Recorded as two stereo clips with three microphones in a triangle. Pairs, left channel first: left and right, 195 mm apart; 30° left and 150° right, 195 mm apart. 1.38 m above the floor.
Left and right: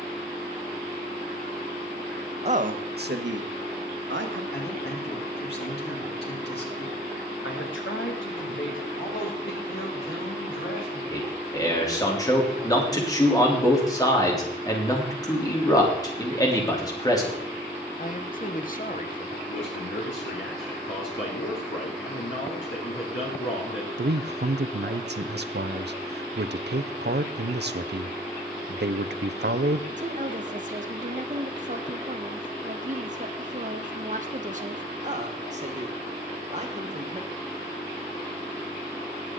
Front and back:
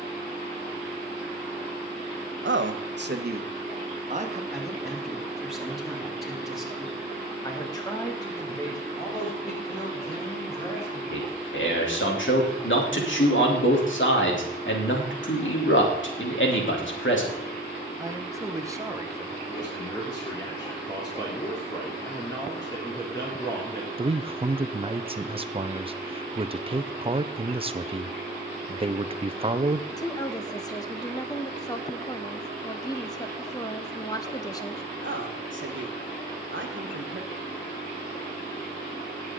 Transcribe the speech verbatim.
"Oh," said he, "I have been after it for some time till it disappeared." I have tried to debate all pigtail killing drastically, ere Sancho, not to chew on both sides, and not to erupt in anybody's presence. I am truly sorry for the quick nervous reaction caused by your fright and the knowledge that you have done wrong that three hundred knights and esquires were to take part in the sortie. They were to be followed. Two elder sisters would do nothing but sulk in corners, while Beauty swept the floors and washed the dishes. "Ah," said he, "I come from her."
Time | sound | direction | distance
2.4 | a man speaking | 145° right | 0.9 m
4.5 | a man speaking | 120° left | 3.5 m
7.4 | a man speaking | 100° left | 2.5 m
9.0 | a man speaking | 105° left | 8 m
11.1 | a man speaking | 20° left | 3 m
18.0 | a man speaking | 135° left | 1.2 m
19.5 | a man speaking | 100° left | 3 m
24.0 | a man speaking | 90° right | 0.7 m
29.9 | a woman speaking | 40° right | 1.2 m
35.0 | a man speaking | 145° right | 1.3 m